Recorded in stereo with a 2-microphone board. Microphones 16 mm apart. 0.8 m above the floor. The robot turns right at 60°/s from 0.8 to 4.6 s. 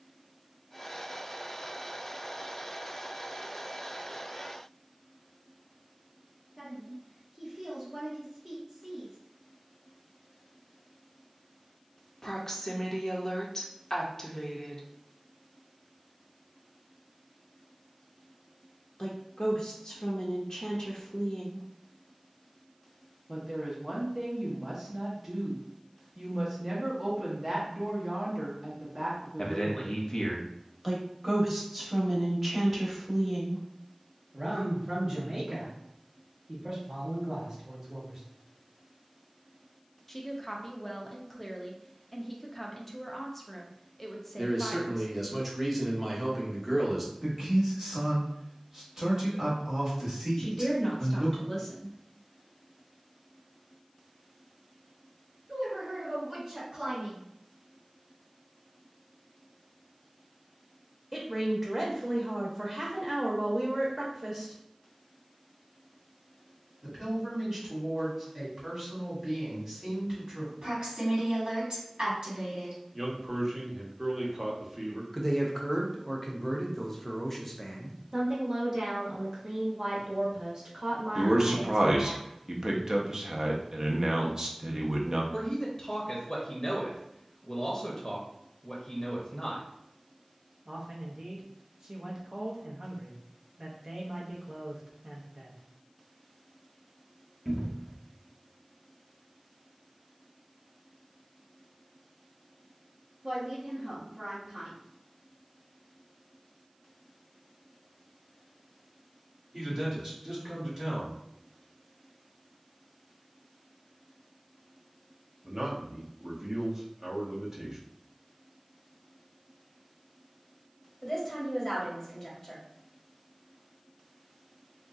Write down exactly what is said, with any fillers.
Suddenly, he feels one of his feet seized. Proximity alert activated. Like ghosts from an enchanter fleeing. But there is one thing you must not do. You must never open that door yonder at the back of the Evidently room. He feared. Like ghosts from an enchanter fleeing. Rum from Jamaica. He pushed bottle and glass towards Wilkerson. She could copy well and clearly, and he could come into her aunt's room. It would save There is files. Certainly as much reason in my helping the girl as... The kid's son started up off the seat. She dared not stop looked... to listen. Who ever heard of a woodchuck climbing? It rained dreadfully hard for half an hour while we were at breakfast. The pilgrimage towards a personal being seemed to draw... Proximity alert activated. Young Pershing had early caught the fever. Could they have curbed or converted those ferocious band? Something low down on the clean white doorpost caught my eye. We were surprised. He picked up his hat and announced that he would not... For he that talketh what he knoweth will also talk what he knoweth not. Often indeed she went cold and hungry, that they might be clothed and fed. Boy, leave him home, for I'm kind. He's a dentist, just come to town. Monotony reveals our limitation. But this time he was out in his conjecture.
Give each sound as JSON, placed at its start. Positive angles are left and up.
{"t": 6.6, "sound": "a woman speaking", "side_deg": -10, "distance_m": 1.1}
{"t": 12.2, "sound": "a woman speaking", "side_deg": 30, "distance_m": 0.6}
{"t": 19.0, "sound": "a woman speaking", "side_deg": 40, "distance_m": 0.5}
{"t": 23.3, "sound": "a woman speaking", "side_deg": -15, "distance_m": 0.8}
{"t": 29.4, "sound": "a man speaking", "side_deg": 50, "distance_m": 0.7}
{"t": 30.8, "sound": "a woman speaking", "side_deg": -10, "distance_m": 1.0}
{"t": 34.3, "sound": "a man speaking", "side_deg": -25, "distance_m": 0.9}
{"t": 40.1, "sound": "a woman speaking", "side_deg": 10, "distance_m": 0.5}
{"t": 44.4, "sound": "a man speaking", "side_deg": -5, "distance_m": 0.8}
{"t": 47.2, "sound": "a man speaking", "side_deg": -40, "distance_m": 1.3}
{"t": 50.4, "sound": "a woman speaking", "side_deg": 10, "distance_m": 1.3}
{"t": 55.5, "sound": "a woman speaking", "side_deg": -45, "distance_m": 1.5}
{"t": 61.1, "sound": "a woman speaking", "side_deg": -20, "distance_m": 0.8}
{"t": 66.8, "sound": "a woman speaking", "side_deg": -30, "distance_m": 1.8}
{"t": 70.6, "sound": "a woman speaking", "side_deg": -55, "distance_m": 1.5}
{"t": 72.9, "sound": "a man speaking", "side_deg": -20, "distance_m": 0.7}
{"t": 75.1, "sound": "a man speaking", "side_deg": 15, "distance_m": 0.6}
{"t": 78.1, "sound": "a woman speaking", "side_deg": -40, "distance_m": 1.0}
{"t": 81.2, "sound": "a man speaking", "side_deg": -30, "distance_m": 0.6}
{"t": 85.3, "sound": "a man speaking", "side_deg": 35, "distance_m": 0.8}
{"t": 90.7, "sound": "a man speaking", "side_deg": -35, "distance_m": 0.8}
{"t": 97.5, "sound": "a cupboard door", "side_deg": -5, "distance_m": 0.9}
{"t": 103.2, "sound": "a woman speaking", "side_deg": -40, "distance_m": 1.1}
{"t": 109.5, "sound": "a man speaking", "side_deg": -25, "distance_m": 1.8}
{"t": 115.4, "sound": "a man speaking", "side_deg": -40, "distance_m": 0.9}
{"t": 121.0, "sound": "a woman speaking", "side_deg": 15, "distance_m": 1.4}